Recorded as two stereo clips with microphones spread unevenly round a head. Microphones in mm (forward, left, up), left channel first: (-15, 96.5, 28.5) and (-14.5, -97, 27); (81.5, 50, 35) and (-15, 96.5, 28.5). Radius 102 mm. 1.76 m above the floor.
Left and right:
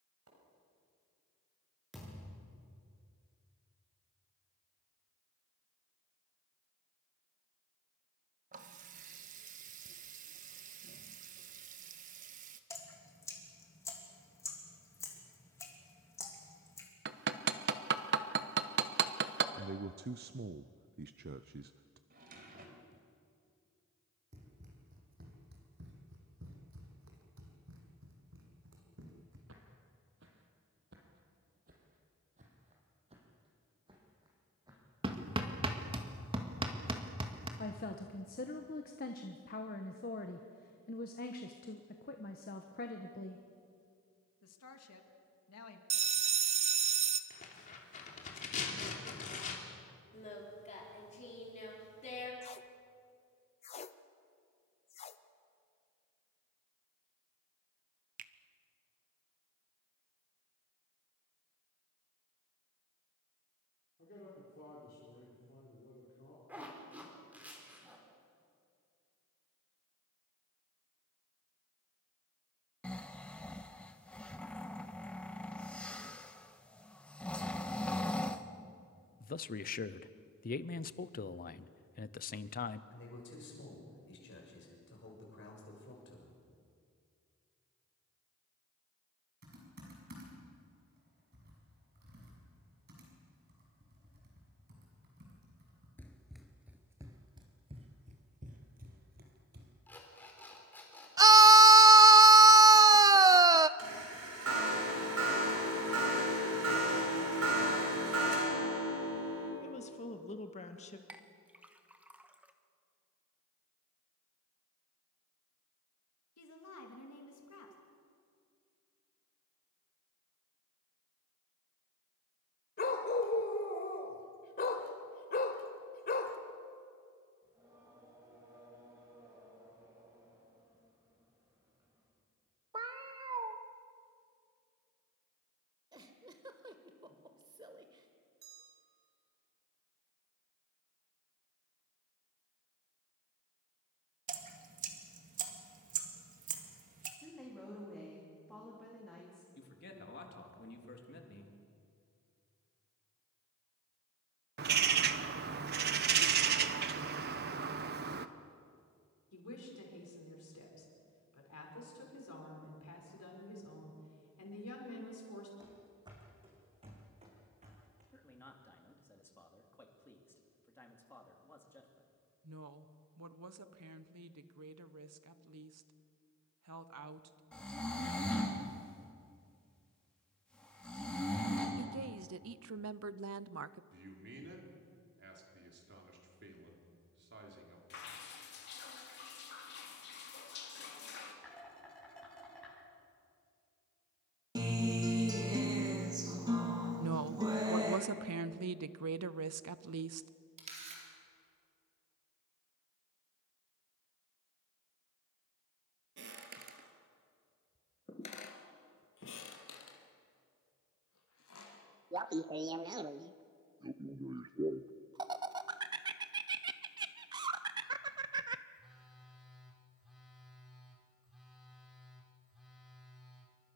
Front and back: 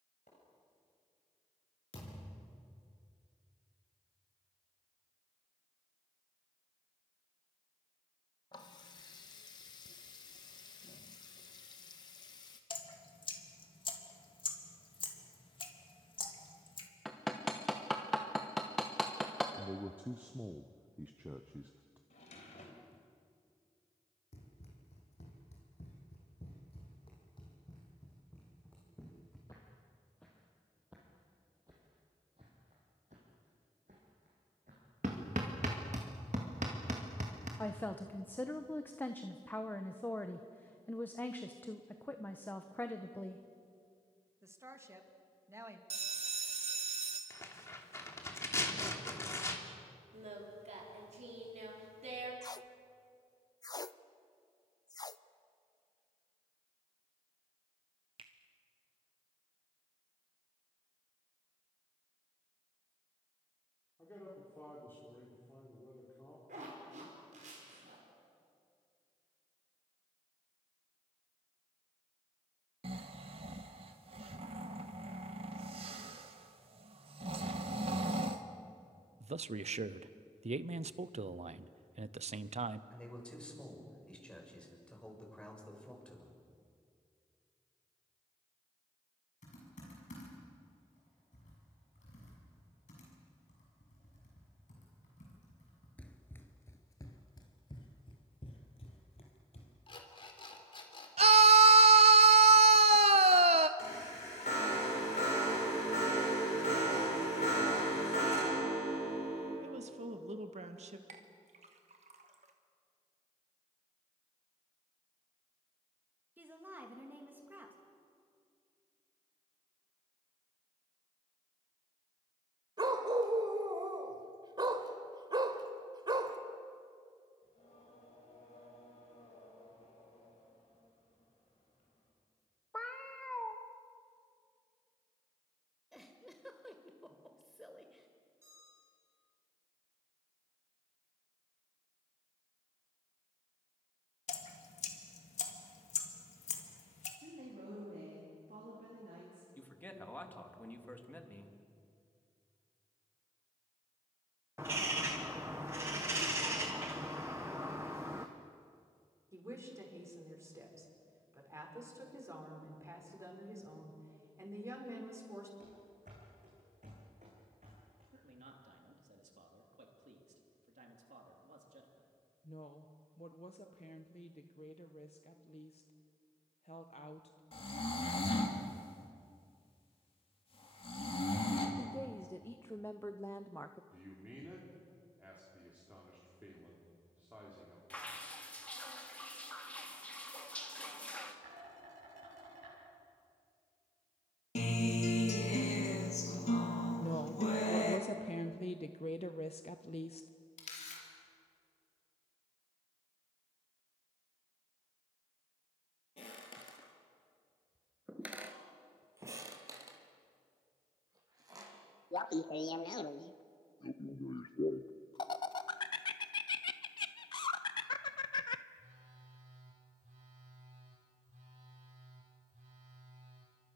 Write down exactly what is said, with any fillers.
They were too small, these churches. I felt a considerable extension of power and authority, and was anxious to acquit myself creditably. The starship, now a... Mocha and Chino, they're... I got up at five this morning to find the weather calm. Thus reassured, the ape man spoke to the lion, and at the same time... And they were too small, these churches, to hold the crowds that flocked to them. Brown ship. She's alive and her name is Sprout. Oh, silly. They rode away, followed by the knights. You forget how I talked when you first met me. He wished to hasten their steps, but Athos took his arm and passed it under his own, and the young man was forced... Certainly not, Diamond, said his father, quite pleased, for Diamond's father was a gentleman. No, what was apparently the greater risk at least held out. He gazed at each remembered landmark. Do you mean it? Asked the astonished Phelan, sizing up. No, what was apparently the greater risk at least Yuppie for young hours. Hope you enjoy your stay.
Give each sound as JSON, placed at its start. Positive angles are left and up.
{"t": 0.3, "sound": "a splash", "azimuth_deg": -75, "distance_m": 7.5}
{"t": 1.9, "sound": "a thud", "azimuth_deg": 0, "distance_m": 8.5}
{"t": 8.5, "sound": "a running tap", "azimuth_deg": -60, "distance_m": 1.0}
{"t": 12.7, "sound": "dripping", "azimuth_deg": 15, "distance_m": 3.0}
{"t": 17.1, "sound": "hammering", "azimuth_deg": -115, "distance_m": 1.0}
{"t": 19.6, "sound": "a man speaking", "azimuth_deg": -125, "distance_m": 0.5}
{"t": 22.1, "sound": "a drawer", "azimuth_deg": -45, "distance_m": 3.0}
{"t": 24.3, "sound": "running footsteps", "azimuth_deg": -35, "distance_m": 4.0}
{"t": 29.5, "sound": "footsteps", "azimuth_deg": -95, "distance_m": 3.5}
{"t": 35.0, "sound": "hammering", "azimuth_deg": -155, "distance_m": 2.0}
{"t": 37.6, "sound": "a woman speaking", "azimuth_deg": 45, "distance_m": 1.2}
{"t": 44.4, "sound": "a woman speaking", "azimuth_deg": 90, "distance_m": 2.5}
{"t": 45.9, "sound": "a bell", "azimuth_deg": -145, "distance_m": 0.9}
{"t": 47.3, "sound": "tearing paper", "azimuth_deg": 35, "distance_m": 3.0}
{"t": 50.1, "sound": "singing", "azimuth_deg": 145, "distance_m": 4.5}
{"t": 52.4, "sound": "tape being pulled", "azimuth_deg": 30, "distance_m": 0.7}
{"t": 58.2, "sound": "a finger snap", "azimuth_deg": -140, "distance_m": 0.9}
{"t": 64.0, "sound": "a man speaking", "azimuth_deg": 45, "distance_m": 4.5}
{"t": 66.5, "sound": "a zipper", "azimuth_deg": -170, "distance_m": 5.0}
{"t": 72.8, "sound": "snoring", "azimuth_deg": 170, "distance_m": 1.0}
{"t": 79.2, "sound": "a man speaking", "azimuth_deg": 135, "distance_m": 0.9}
{"t": 82.9, "sound": "a man speaking", "azimuth_deg": 55, "distance_m": 7.0}
{"t": 89.4, "sound": "typing on a keyboard", "azimuth_deg": -45, "distance_m": 6.5}
{"t": 96.0, "sound": "running footsteps", "azimuth_deg": 25, "distance_m": 1.8}
{"t": 99.9, "sound": "an alarm clock", "azimuth_deg": 10, "distance_m": 3.5}
{"t": 101.2, "sound": "a scream", "azimuth_deg": -160, "distance_m": 0.6}
{"t": 103.8, "sound": "a chime", "azimuth_deg": -75, "distance_m": 7.5}
{"t": 109.6, "sound": "a woman speaking", "azimuth_deg": 145, "distance_m": 1.8}
{"t": 111.1, "sound": "a clink", "azimuth_deg": -170, "distance_m": 1.2}
{"t": 116.4, "sound": "a woman speaking", "azimuth_deg": 80, "distance_m": 2.5}
{"t": 122.8, "sound": "a dog barking", "azimuth_deg": 115, "distance_m": 2.0}
{"t": 127.4, "sound": "singing", "azimuth_deg": -15, "distance_m": 7.0}
{"t": 132.7, "sound": "a cat meowing", "azimuth_deg": -85, "distance_m": 1.0}
{"t": 135.9, "sound": "a giggle", "azimuth_deg": -110, "distance_m": 1.5}
{"t": 138.4, "sound": "a bell", "azimuth_deg": -130, "distance_m": 7.0}
{"t": 144.3, "sound": "dripping", "azimuth_deg": -40, "distance_m": 2.0}
{"t": 147.2, "sound": "a woman speaking", "azimuth_deg": 180, "distance_m": 4.0}
{"t": 149.6, "sound": "a man speaking", "azimuth_deg": 50, "distance_m": 3.0}
{"t": 154.6, "sound": "a bird", "azimuth_deg": -125, "distance_m": 1.0}
{"t": 159.3, "sound": "a woman speaking", "azimuth_deg": 90, "distance_m": 6.5}
{"t": 165.6, "sound": "running footsteps", "azimuth_deg": -160, "distance_m": 5.5}
{"t": 168.1, "sound": "a man speaking", "azimuth_deg": 170, "distance_m": 3.0}
{"t": 172.4, "sound": "a woman speaking", "azimuth_deg": -85, "distance_m": 1.2}
{"t": 177.5, "sound": "snoring", "azimuth_deg": 5, "distance_m": 3.5}
{"t": 181.8, "sound": "a woman speaking", "azimuth_deg": -105, "distance_m": 0.7}
{"t": 183.9, "sound": "a man speaking", "azimuth_deg": -125, "distance_m": 4.0}
{"t": 187.9, "sound": "dripping", "azimuth_deg": 50, "distance_m": 3.0}
{"t": 191.4, "sound": "dishes clattering", "azimuth_deg": 175, "distance_m": 10.0}
{"t": 194.6, "sound": "a guitar", "azimuth_deg": -20, "distance_m": 2.5}
{"t": 197.0, "sound": "a woman speaking", "azimuth_deg": -85, "distance_m": 0.7}
{"t": 200.6, "sound": "a camera shutter", "azimuth_deg": -30, "distance_m": 4.0}
{"t": 206.2, "sound": "footsteps", "azimuth_deg": -70, "distance_m": 3.0}
{"t": 212.1, "sound": "laughter", "azimuth_deg": -30, "distance_m": 0.6}
{"t": 218.8, "sound": "a phone buzzing", "azimuth_deg": 180, "distance_m": 5.0}